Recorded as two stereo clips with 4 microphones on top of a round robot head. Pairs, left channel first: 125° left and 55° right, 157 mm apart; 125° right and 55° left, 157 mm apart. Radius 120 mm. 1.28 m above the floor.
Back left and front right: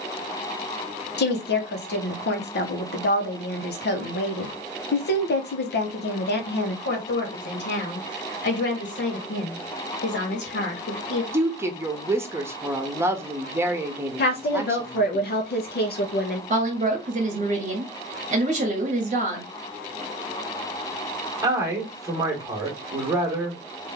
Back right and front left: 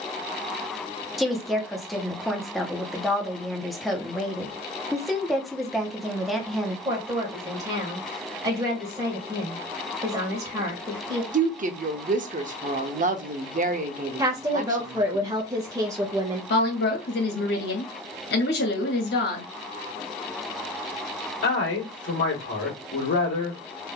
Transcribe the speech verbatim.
Jimmy Scarecrow stood in the corn stubble with the doll lady under his coat and waited. And soon Betsy was back again with Aunt Hannah. Poor Thor was in town. I dread the sight of him. His honest heart would feel... Do give your whiskers for a lovely, variegated... Casting a vote for it would help his case with women. Bolingbroke was in his meridian, and Richelieu in his dawn. I, for my part, would rather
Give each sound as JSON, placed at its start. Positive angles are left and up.
{"t": 1.2, "sound": "a woman speaking", "azimuth_deg": 145, "distance_m": 1.0}
{"t": 6.8, "sound": "a woman speaking", "azimuth_deg": 125, "distance_m": 1.4}
{"t": 11.3, "sound": "a woman speaking", "azimuth_deg": 20, "distance_m": 0.8}
{"t": 14.2, "sound": "a woman speaking", "azimuth_deg": 125, "distance_m": 0.9}
{"t": 16.5, "sound": "a woman speaking", "azimuth_deg": -105, "distance_m": 1.9}
{"t": 21.4, "sound": "a man speaking", "azimuth_deg": -125, "distance_m": 1.6}